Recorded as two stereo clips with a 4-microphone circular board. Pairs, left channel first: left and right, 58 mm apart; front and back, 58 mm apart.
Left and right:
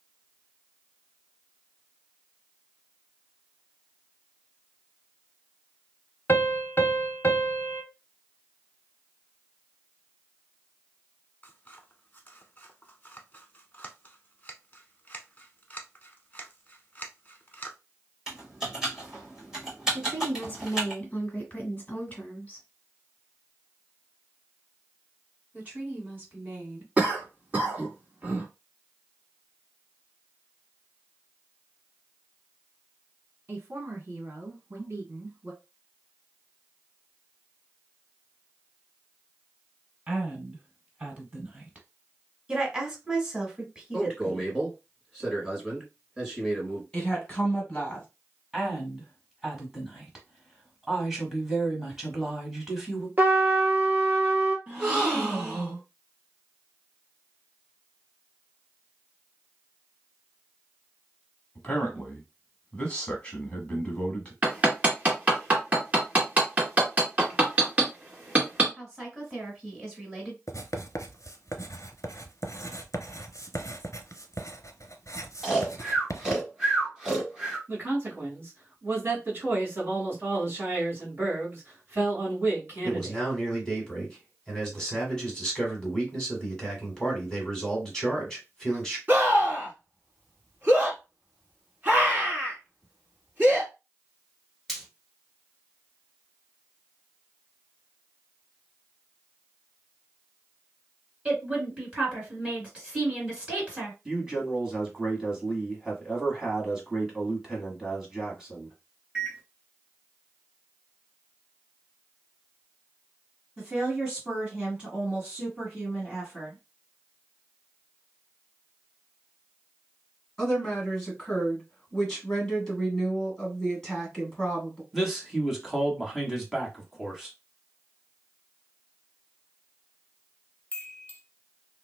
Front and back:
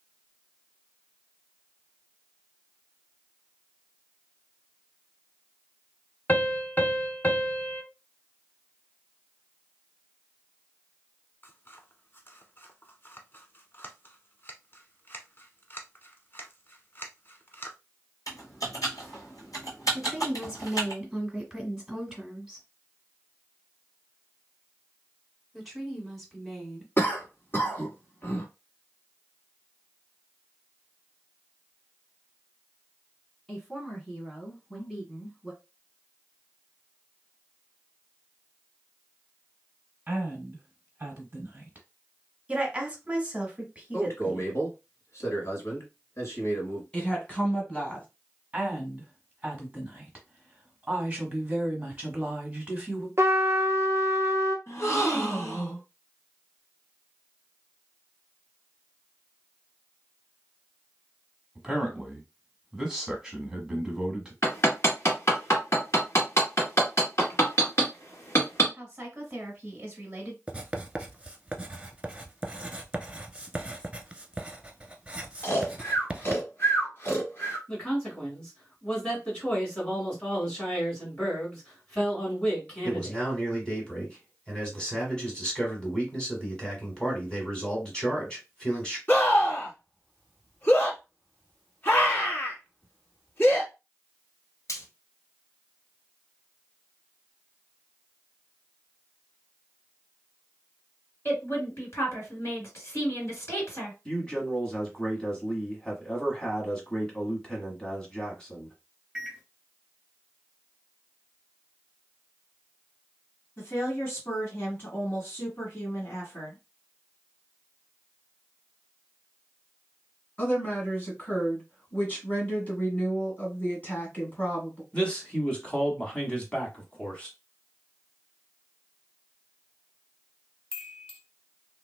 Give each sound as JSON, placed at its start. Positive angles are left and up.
{"t": 6.3, "sound": "a piano", "azimuth_deg": 50, "distance_m": 0.9}
{"t": 11.4, "sound": "scissors", "azimuth_deg": 35, "distance_m": 0.8}
{"t": 18.3, "sound": "typing on a keyboard", "azimuth_deg": -10, "distance_m": 1.4}
{"t": 19.9, "sound": "a woman speaking", "azimuth_deg": 95, "distance_m": 1.5}
{"t": 25.5, "sound": "a woman speaking", "azimuth_deg": -90, "distance_m": 1.3}
{"t": 27.0, "sound": "a cough", "azimuth_deg": -35, "distance_m": 1.5}
{"t": 33.5, "sound": "a woman speaking", "azimuth_deg": -85, "distance_m": 1.5}
{"t": 40.1, "sound": "a woman speaking", "azimuth_deg": -130, "distance_m": 1.2}
{"t": 42.5, "sound": "a woman speaking", "azimuth_deg": -145, "distance_m": 1.0}
{"t": 43.9, "sound": "a man speaking", "azimuth_deg": -15, "distance_m": 1.7}
{"t": 46.9, "sound": "a woman speaking", "azimuth_deg": 40, "distance_m": 1.5}
{"t": 48.5, "sound": "a woman speaking", "azimuth_deg": -155, "distance_m": 1.3}
{"t": 53.2, "sound": "a trumpet", "azimuth_deg": -145, "distance_m": 0.7}
{"t": 54.7, "sound": "a gasp", "azimuth_deg": -20, "distance_m": 1.6}
{"t": 61.5, "sound": "a man speaking", "azimuth_deg": 120, "distance_m": 1.0}
{"t": 64.4, "sound": "hammering", "azimuth_deg": -30, "distance_m": 1.7}
{"t": 68.7, "sound": "a woman speaking", "azimuth_deg": -150, "distance_m": 1.0}
{"t": 70.5, "sound": "writing", "azimuth_deg": 110, "distance_m": 0.6}
{"t": 75.4, "sound": "snoring", "azimuth_deg": -15, "distance_m": 1.3}
{"t": 77.7, "sound": "a man speaking", "azimuth_deg": -55, "distance_m": 2.0}
{"t": 82.8, "sound": "a man speaking", "azimuth_deg": 30, "distance_m": 1.4}
{"t": 89.1, "sound": "a scream", "azimuth_deg": -45, "distance_m": 1.7}
{"t": 94.7, "sound": "frying", "azimuth_deg": 0, "distance_m": 1.0}
{"t": 101.2, "sound": "a woman speaking", "azimuth_deg": -25, "distance_m": 2.0}
{"t": 104.0, "sound": "a man speaking", "azimuth_deg": -40, "distance_m": 1.2}
{"t": 109.2, "sound": "a microwave", "azimuth_deg": -115, "distance_m": 1.2}
{"t": 113.6, "sound": "a woman speaking", "azimuth_deg": -25, "distance_m": 1.4}
{"t": 120.4, "sound": "a woman speaking", "azimuth_deg": 20, "distance_m": 1.7}
{"t": 124.9, "sound": "a man speaking", "azimuth_deg": -10, "distance_m": 1.1}
{"t": 130.7, "sound": "a chime", "azimuth_deg": 80, "distance_m": 1.0}